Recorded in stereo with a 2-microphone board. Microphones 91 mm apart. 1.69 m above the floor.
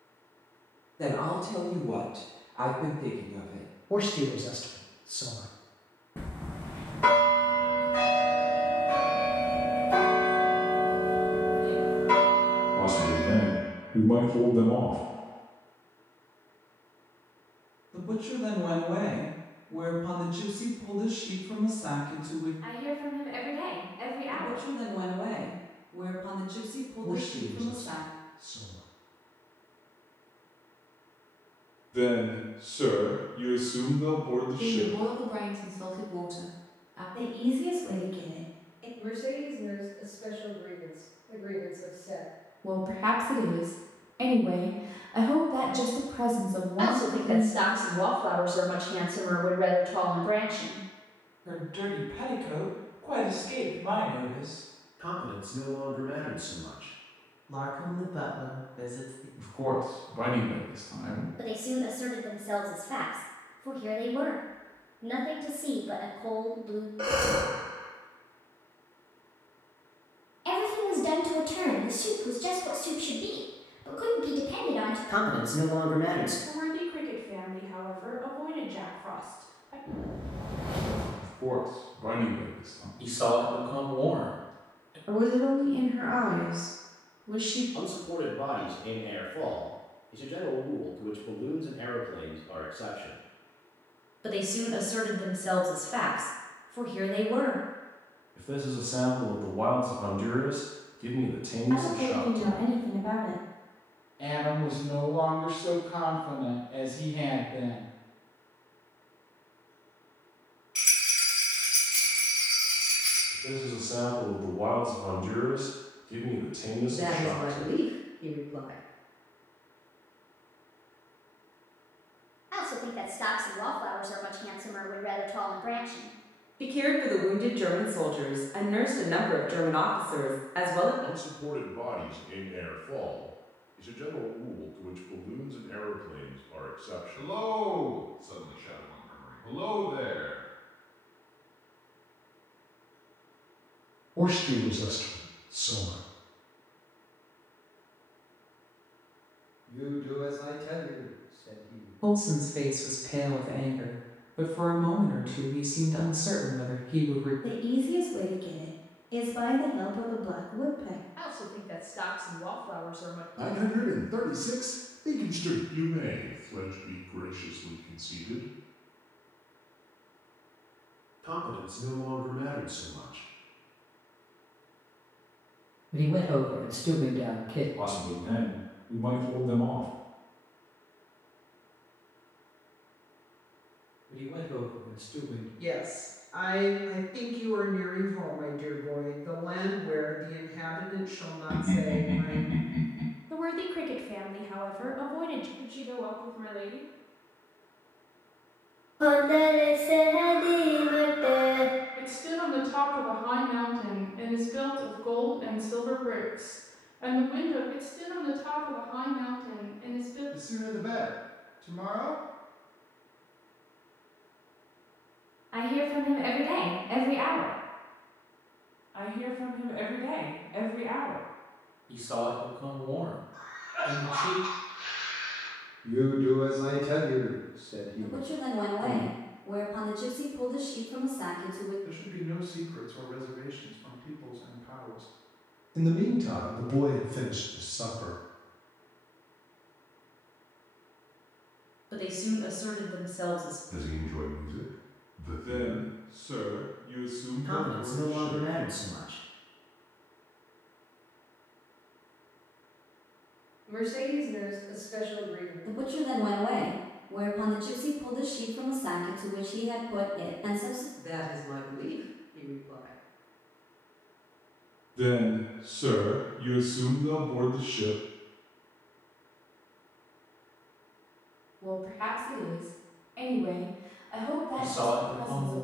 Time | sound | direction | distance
1.0 | a woman speaking | 40° left (ahead or behind) | 0.9 m
3.9 | a man speaking | 15° left (ahead or behind) | 0.5 m
6.2 | a bell | 20° left (ahead or behind) | 0.6 m
12.8 | a man speaking | 10° left (ahead or behind) | 0.6 m
17.9 | a woman speaking | 5° left (ahead or behind) | 1.0 m
22.6 | a woman speaking | 35° right (ahead or behind) | 0.9 m
24.3 | a woman speaking | 50° right (ahead or behind) | 1.1 m
27.0 | a man speaking | 65° right (ahead or behind) | 1.5 m
31.9 | a man speaking | 5° left (ahead or behind) | 0.9 m
34.6 | a woman speaking | 30° right (ahead or behind) | 0.8 m
37.1 | a woman speaking | 15° right (ahead or behind) | 1.3 m
39.0 | a woman speaking | 70° left (ahead or behind) | 1.0 m
42.6 | a woman speaking | 40° right (ahead or behind) | 0.5 m
46.8 | a woman speaking | 75° right (ahead or behind) | 0.9 m
51.5 | a woman speaking | 50° right (ahead or behind) | 1.4 m
55.0 | a man speaking | 15° right (ahead or behind) | 0.9 m
57.5 | a woman speaking | 5° right (ahead or behind) | 0.8 m
59.4 | a man speaking | 5° right (ahead or behind) | 0.7 m
61.4 | a woman speaking | 30° right (ahead or behind) | 0.8 m
67.0 | breathing | 70° right (ahead or behind) | 0.6 m
70.5 | a woman speaking | 70° left (ahead or behind) | 0.8 m
75.1 | a man speaking | 35° left (ahead or behind) | 0.5 m
76.5 | a woman speaking | 30° right (ahead or behind) | 1.0 m
79.9 | a whoosh | 65° right (ahead or behind) | 0.5 m
81.2 | a man speaking | 40° right (ahead or behind) | 0.7 m
83.0 | a man speaking | centre (ahead or behind) | 1.2 m
85.1 | a woman speaking | 55° right (ahead or behind) | 0.6 m
87.7 | a man speaking | 85° left | 0.7 m
94.2 | a woman speaking | centre (ahead or behind) | 0.6 m
98.4 | a man speaking | 20° right (ahead or behind) | 0.6 m
101.7 | a woman speaking | 45° left (ahead or behind) | 0.7 m
104.2 | a woman speaking | 65° left (ahead or behind) | 0.8 m
110.8 | a rattle | 5° right (ahead or behind) | 1.6 m
113.3 | a man speaking | 55° right (ahead or behind) | 1.2 m
116.9 | a woman speaking | 30° right (ahead or behind) | 0.6 m
122.5 | a woman speaking | 25° left (ahead or behind) | 0.5 m
126.6 | a woman speaking | 20° right (ahead or behind) | 0.6 m
131.0 | a man speaking | 5° left (ahead or behind) | 0.6 m
137.2 | a man speaking | 50° right (ahead or behind) | 1.4 m
144.2 | a man speaking | 20° right (ahead or behind) | 1.3 m
149.7 | a man speaking | 40° left (ahead or behind) | 0.7 m
152.0 | a woman speaking | 15° right (ahead or behind) | 0.6 m
157.4 | a woman speaking | 55° left (ahead or behind) | 0.7 m
161.2 | a woman speaking | 20° left (ahead or behind) | 0.5 m
163.4 | a man speaking | 40° right (ahead or behind) | 0.5 m
165.7 | a man speaking | 45° right (ahead or behind) | 1.0 m
171.2 | a man speaking | 65° right (ahead or behind) | 0.6 m
175.9 | a man speaking | 40° right (ahead or behind) | 0.6 m
177.8 | a man speaking | 40° right (ahead or behind) | 1.3 m
184.1 | a man speaking | 85° left | 0.6 m
185.6 | a woman speaking | 5° left (ahead or behind) | 1.3 m
191.5 | laughter | 50° left (ahead or behind) | 0.9 m
193.3 | a woman speaking | centre (ahead or behind) | 0.5 m
195.6 | a woman speaking | 20° right (ahead or behind) | 0.6 m
199.0 | singing | 15° right (ahead or behind) | 1.6 m
202.0 | a woman speaking | 20° left (ahead or behind) | 0.9 m
207.7 | a woman speaking | 60° right (ahead or behind) | 1.3 m
210.3 | a woman speaking | 10° right (ahead or behind) | 0.5 m
215.5 | a woman speaking | 30° right (ahead or behind) | 0.8 m
218.9 | a woman speaking | 65° left (ahead or behind) | 0.8 m
221.9 | a man speaking | 20° right (ahead or behind) | 0.7 m
223.3 | a cough | 5° right (ahead or behind) | 0.6 m
225.8 | a man speaking | 35° right (ahead or behind) | 0.6 m
228.0 | a woman speaking | 45° left (ahead or behind) | 0.9 m
231.8 | a man speaking | 10° right (ahead or behind) | 1.3 m
235.8 | a man speaking | 50° right (ahead or behind) | 0.7 m
241.9 | a woman speaking | 40° left (ahead or behind) | 0.5 m
243.7 | a man speaking | 25° right (ahead or behind) | 1.1 m
245.4 | a man speaking | 40° right (ahead or behind) | 0.7 m
247.4 | a man speaking | 70° right (ahead or behind) | 1.5 m
253.7 | a woman speaking | centre (ahead or behind) | 1.2 m
255.7 | a woman speaking | 75° right (ahead or behind) | 0.8 m
261.0 | a woman speaking | 30° right (ahead or behind) | 0.9 m
265.0 | a man speaking | 80° right | 0.7 m
271.6 | a woman speaking | 20° right (ahead or behind) | 1.3 m
274.6 | a man speaking | 20° right (ahead or behind) | 1.2 m